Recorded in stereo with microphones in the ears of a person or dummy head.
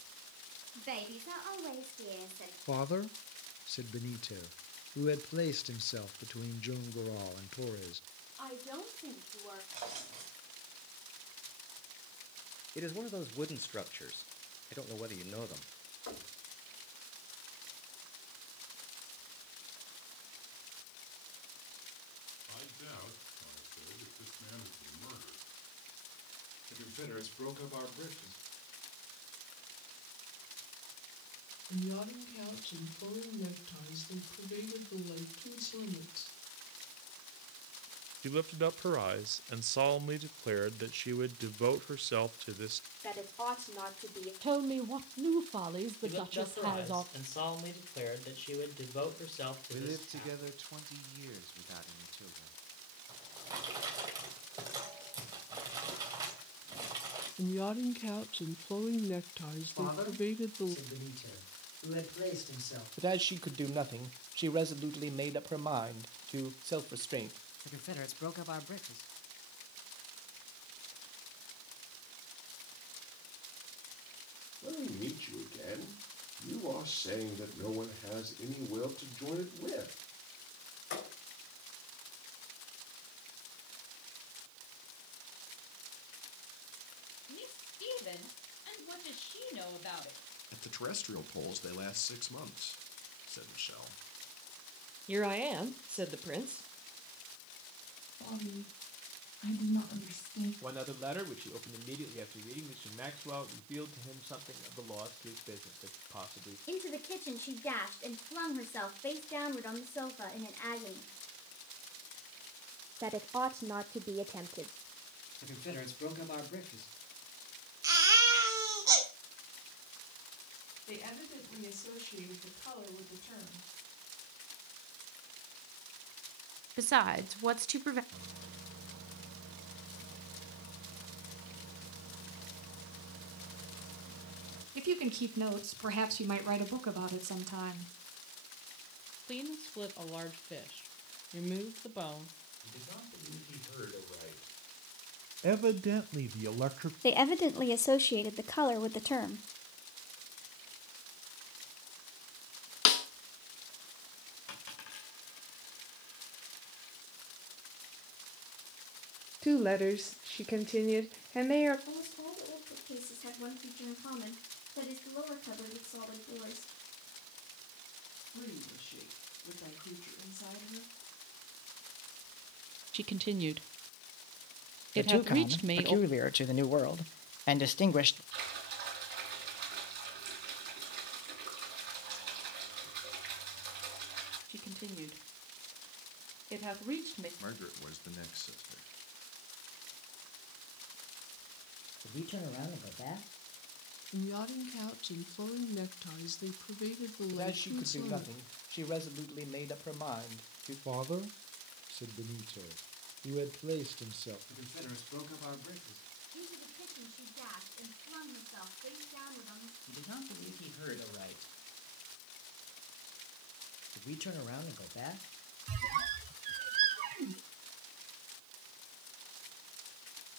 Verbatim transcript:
Babies are always here, said... Father, said Benito, who had placed himself between Joan Garral and Torres. I don't think you are... It is one of those wooden structures. I don't know whether you know them. I doubt, I said, if this man has been murdered. The Confederates broke up our bridges. In yachting caps and flowing neckties, they pervaded the lake to its limits. She lifted up her eyes and solemnly declared that she would devote herself to this. That it ought not to be. Tell me what new follies the Duchess has of. And solemnly declared that she would devote herself to we this. We lived town. together twenty years without any children. In yachting caps and flowing neckties, they Father, pervaded the. Said Benito, who had placed himself. But as she could do nothing, she resolutely made up her mind to self-restraint. The Confederates broke up our bridges. When I meet you again, you are saying that no one has any will to join it with. Miss Stephen, and what does she know about it? At the terrestrial poles, they last six months, said Michelle. Here I am, said the prince. Father, I do not understand. One other letter, which he opened immediately after reading Mister Maxwell, revealed to him something of the loss to his business that could possibly... Into the kitchen she dashed and flung herself face downward on the sofa in an agony. That it ought not to be attempted. The Confederates broke up our bridges. They evidently associated the color with the term. Besides, what's to prevent... If you can keep notes, perhaps you might write a book about it sometime. Clean and split a large fish. Remove the bone. He did not believe he heard aright. Evidently the electric... They evidently associated the color with the term. Two letters, she continued, and they are... Almost all the old bookcases have one feature in common. That is the lower cupboard with solid doors. Free was she, with that creature inside her? She continued. It hath reached me... peculiar to the New World, and distinguished... She continued. It hath reached me... Margaret was the next sister. Did we turn around and go back? In yachting caps and flowing neckties, they pervaded the lake. As she could do nothing, she resolutely made up her mind. To Father, said Benito, who had placed himself. The Confederates broke up our bridges. Into the kitchen she dashed and flung herself face downward on the... He did not believe he heard aright. Did we turn around and go back?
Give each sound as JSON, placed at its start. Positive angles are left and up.
{"t": 0.8, "sound": "a woman speaking", "side_deg": -40, "distance_m": 2.5}
{"t": 2.7, "sound": "a man speaking", "side_deg": 55, "distance_m": 0.7}
{"t": 8.4, "sound": "a woman speaking", "side_deg": 0, "distance_m": 3.0}
{"t": 9.7, "sound": "a drawer", "side_deg": -35, "distance_m": 2.5}
{"t": 12.8, "sound": "a man speaking", "side_deg": 15, "distance_m": 1.1}
{"t": 16.1, "sound": "knocking", "side_deg": 65, "distance_m": 5.0}
{"t": 22.5, "sound": "a man speaking", "side_deg": 75, "distance_m": 3.5}
{"t": 26.7, "sound": "a man speaking", "side_deg": 65, "distance_m": 5.0}
{"t": 31.7, "sound": "a woman speaking", "side_deg": 75, "distance_m": 6.5}
{"t": 38.2, "sound": "a man speaking", "side_deg": -55, "distance_m": 0.5}
{"t": 43.0, "sound": "a woman speaking", "side_deg": 15, "distance_m": 3.5}
{"t": 44.4, "sound": "a woman speaking", "side_deg": -25, "distance_m": 0.7}
{"t": 46.0, "sound": "a man speaking", "side_deg": 45, "distance_m": 3.5}
{"t": 49.7, "sound": "a man speaking", "side_deg": -70, "distance_m": 0.9}
{"t": 53.1, "sound": "a drawer", "side_deg": -20, "distance_m": 3.0}
{"t": 57.4, "sound": "a woman speaking", "side_deg": 5, "distance_m": 0.5}
{"t": 59.8, "sound": "a man speaking", "side_deg": 75, "distance_m": 5.5}
{"t": 63.0, "sound": "a man speaking", "side_deg": -20, "distance_m": 1.0}
{"t": 67.7, "sound": "a man speaking", "side_deg": 60, "distance_m": 0.9}
{"t": 74.6, "sound": "a man speaking", "side_deg": 20, "distance_m": 4.0}
{"t": 80.9, "sound": "a thud", "side_deg": 50, "distance_m": 3.5}
{"t": 87.3, "sound": "a woman speaking", "side_deg": 70, "distance_m": 2.0}
{"t": 90.5, "sound": "a man speaking", "side_deg": 75, "distance_m": 1.5}
{"t": 95.1, "sound": "a woman speaking", "side_deg": -5, "distance_m": 1.2}
{"t": 98.2, "sound": "a woman speaking", "side_deg": 45, "distance_m": 2.5}
{"t": 100.6, "sound": "a man speaking", "side_deg": -10, "distance_m": 1.3}
{"t": 106.7, "sound": "a woman speaking", "side_deg": 15, "distance_m": 3.5}
{"t": 113.0, "sound": "a woman speaking", "side_deg": -15, "distance_m": 0.7}
{"t": 115.4, "sound": "a man speaking", "side_deg": 50, "distance_m": 3.5}
{"t": 117.8, "sound": "a baby crying", "side_deg": -15, "distance_m": 2.0}
{"t": 120.9, "sound": "a woman speaking", "side_deg": 35, "distance_m": 5.5}
{"t": 126.8, "sound": "a woman speaking", "side_deg": -50, "distance_m": 0.7}
{"t": 128.1, "sound": "a microwave", "side_deg": -55, "distance_m": 1.7}
{"t": 134.8, "sound": "a woman speaking", "side_deg": -80, "distance_m": 2.0}
{"t": 139.3, "sound": "a woman speaking", "side_deg": 5, "distance_m": 1.2}
{"t": 142.6, "sound": "a man speaking", "side_deg": 40, "distance_m": 5.5}
{"t": 145.4, "sound": "a man speaking", "side_deg": -50, "distance_m": 0.6}
{"t": 147.0, "sound": "a woman speaking", "side_deg": 20, "distance_m": 0.8}
{"t": 152.8, "sound": "a snare drum", "side_deg": 65, "distance_m": 2.0}
{"t": 154.5, "sound": "a dropped coin", "side_deg": 60, "distance_m": 3.0}
{"t": 159.4, "sound": "a woman speaking", "side_deg": 0, "distance_m": 0.9}
{"t": 161.9, "sound": "a woman speaking", "side_deg": 55, "distance_m": 3.5}
{"t": 168.3, "sound": "a woman speaking", "side_deg": 80, "distance_m": 3.0}
{"t": 172.9, "sound": "a woman speaking", "side_deg": -30, "distance_m": 0.6}
{"t": 175.0, "sound": "a man speaking", "side_deg": 45, "distance_m": 0.7}
{"t": 178.3, "sound": "a splash", "side_deg": -50, "distance_m": 3.0}
{"t": 184.5, "sound": "a woman speaking", "side_deg": -15, "distance_m": 3.0}
{"t": 187.4, "sound": "a man speaking", "side_deg": 65, "distance_m": 1.3}
{"t": 192.0, "sound": "a man speaking", "side_deg": 30, "distance_m": 1.4}
{"t": 194.1, "sound": "a woman speaking", "side_deg": 75, "distance_m": 1.0}
{"t": 197.3, "sound": "a man speaking", "side_deg": 20, "distance_m": 1.6}
{"t": 200.8, "sound": "a man speaking", "side_deg": -30, "distance_m": 0.9}
{"t": 204.5, "sound": "a man speaking", "side_deg": 70, "distance_m": 4.5}
{"t": 206.3, "sound": "a woman speaking", "side_deg": -80, "distance_m": 3.0}
{"t": 209.9, "sound": "a man speaking", "side_deg": 85, "distance_m": 2.0}
{"t": 213.9, "sound": "a man speaking", "side_deg": 60, "distance_m": 1.4}
{"t": 215.7, "sound": "a squeak", "side_deg": -35, "distance_m": 0.5}